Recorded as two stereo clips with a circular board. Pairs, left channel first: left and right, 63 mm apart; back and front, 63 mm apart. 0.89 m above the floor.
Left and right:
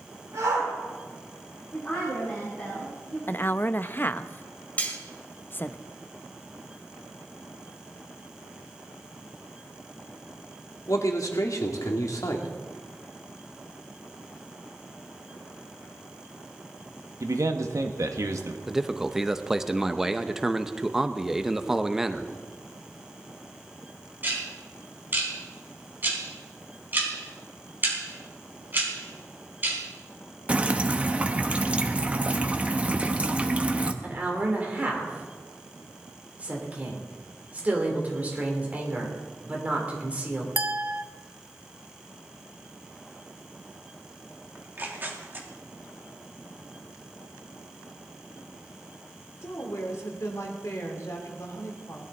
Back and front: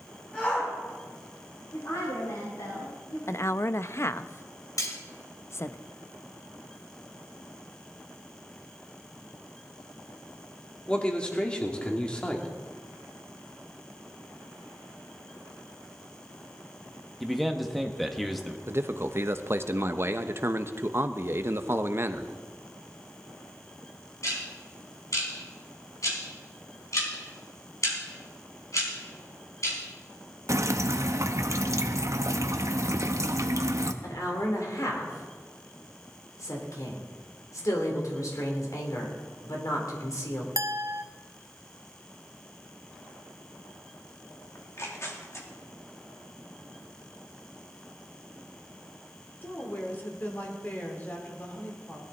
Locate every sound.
0.3 s a shout: 115° right, 6.5 m
1.7 s a woman speaking: 165° left, 7 m
3.3 s a woman speaking: 140° left, 0.6 m
4.8 s cutlery clinking: 155° left, 2.5 m
10.9 s a man speaking: 110° left, 2 m
17.2 s a man speaking: 90° right, 1.3 m
18.7 s a man speaking: 10° right, 0.8 m
24.2 s ticking: 150° right, 4.5 m
30.5 s dripping: 25° right, 0.9 m
34.0 s a woman speaking: 155° right, 3 m
40.6 s a clink: 30° right, 0.6 m
44.5 s tearing paper: 145° right, 2.5 m
49.4 s a woman speaking: 125° left, 3 m